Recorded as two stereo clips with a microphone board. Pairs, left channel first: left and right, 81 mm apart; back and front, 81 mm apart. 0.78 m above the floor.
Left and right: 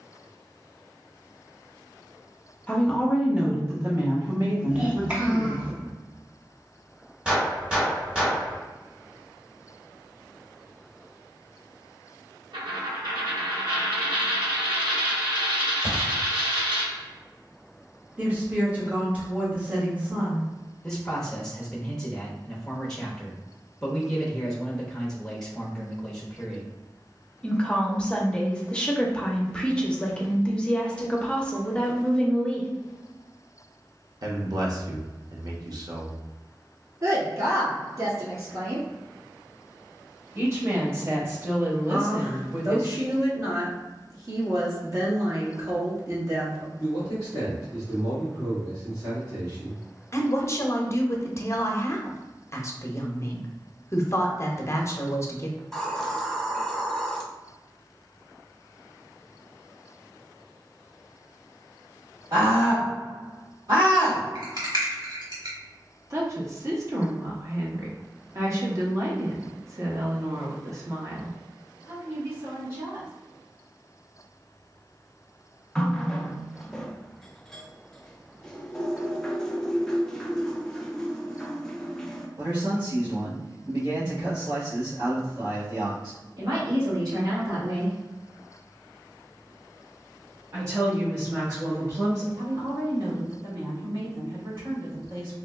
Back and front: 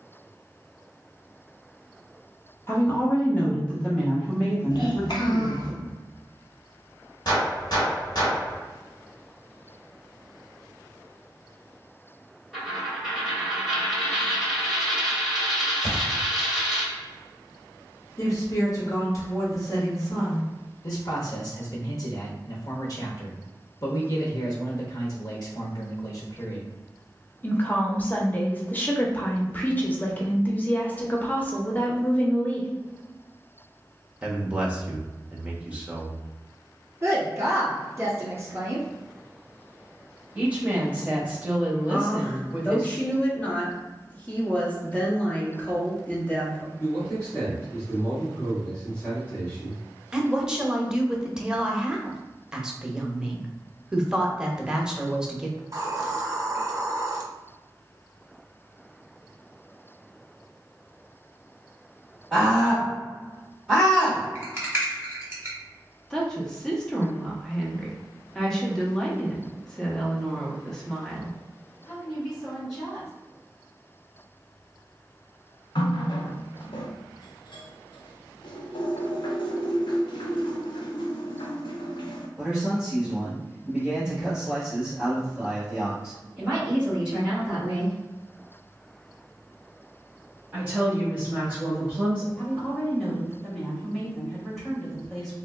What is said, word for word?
Having already noted that the man who made them is returning with them. These spirits are gone toward the setting sun. This process has been hinted at in a former chapter, but we give it here as one of the kinds of lakes formed during the glacial period. In calm Sundays, the sugar pine preaches like an enthusiastic apostle without moving a leaf. Heaven bless you and make you so. Good God! Destin exclaimed. Each man sat still and listened. Ah, with though his... she knew it not, he was then lying cold in death. To what extent is the modern progress in sanitation? And what shall I do with the tail I have? Asked the young Ming, who thought that the bachelor was to give... Ah! Ah! Such a sister-in-law, Henry, I should delight in, said Eleanor with a smile. How can you be so unjust? When her son seized one, he began to cut slices out of the thigh of the ox. It might easily turn out that way. I tell you, Miss Maxwell, the plums... Having already noted that the man who made them had returned to the place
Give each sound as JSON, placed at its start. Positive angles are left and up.
{"t": 2.7, "sound": "a woman speaking", "azimuth_deg": 155, "distance_m": 0.9}
{"t": 4.7, "sound": "a child speaking", "azimuth_deg": -165, "distance_m": 0.9}
{"t": 7.2, "sound": "a gunshot", "azimuth_deg": -165, "distance_m": 1.4}
{"t": 12.5, "sound": "a dropped coin", "azimuth_deg": -90, "distance_m": 1.4}
{"t": 15.8, "sound": "a gunshot", "azimuth_deg": -160, "distance_m": 1.2}
{"t": 18.2, "sound": "a woman speaking", "azimuth_deg": -155, "distance_m": 1.2}
{"t": 20.8, "sound": "a man speaking", "azimuth_deg": 170, "distance_m": 0.7}
{"t": 27.4, "sound": "a woman speaking", "azimuth_deg": 150, "distance_m": 0.6}
{"t": 34.2, "sound": "a man speaking", "azimuth_deg": -70, "distance_m": 0.7}
{"t": 37.0, "sound": "a woman speaking", "azimuth_deg": -55, "distance_m": 1.4}
{"t": 40.4, "sound": "a woman speaking", "azimuth_deg": -60, "distance_m": 1.1}
{"t": 41.9, "sound": "a woman speaking", "azimuth_deg": -115, "distance_m": 1.1}
{"t": 46.8, "sound": "a man speaking", "azimuth_deg": -115, "distance_m": 1.4}
{"t": 50.1, "sound": "a woman speaking", "azimuth_deg": 75, "distance_m": 0.6}
{"t": 55.6, "sound": "a hiss", "azimuth_deg": 5, "distance_m": 0.8}
{"t": 62.3, "sound": "a scream", "azimuth_deg": -95, "distance_m": 1.8}
{"t": 64.3, "sound": "a rattle", "azimuth_deg": -65, "distance_m": 1.4}
{"t": 66.1, "sound": "a woman speaking", "azimuth_deg": -100, "distance_m": 0.8}
{"t": 71.9, "sound": "a woman speaking", "azimuth_deg": -95, "distance_m": 1.8}
{"t": 75.8, "sound": "a running tap", "azimuth_deg": 175, "distance_m": 0.5}
{"t": 82.4, "sound": "a man speaking", "azimuth_deg": -80, "distance_m": 1.4}
{"t": 86.4, "sound": "a woman speaking", "azimuth_deg": -75, "distance_m": 1.6}
{"t": 90.5, "sound": "a woman speaking", "azimuth_deg": -65, "distance_m": 1.3}
{"t": 92.4, "sound": "a woman speaking", "azimuth_deg": -95, "distance_m": 1.7}